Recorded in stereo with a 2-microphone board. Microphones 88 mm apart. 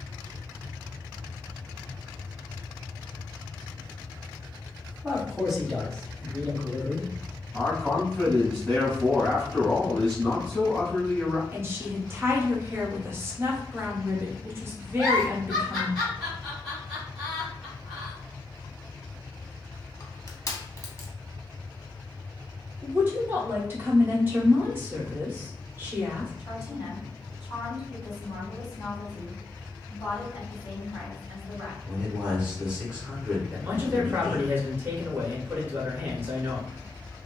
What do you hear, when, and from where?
5.0 s a man speaking: 20° right (ahead or behind), 1.0 m; by 7.1 s 30° left (ahead or behind), 1.5 m
7.5 s a man speaking: 10° left (ahead or behind), 1.2 m
11.5 s a woman speaking: 25° right (ahead or behind), 0.8 m
15.0 s a giggle: centre (ahead or behind), 1.4 m
20.0 s crushing: 40° left (ahead or behind), 0.6 m
22.8 s a woman speaking: 25° right (ahead or behind), 0.8 m
26.4 s a woman speaking: 50° left (ahead or behind), 1.9 m
31.9 s a man speaking: 10° right (ahead or behind), 1.4 m
33.5 s a man speaking: 25° right (ahead or behind), 0.9 m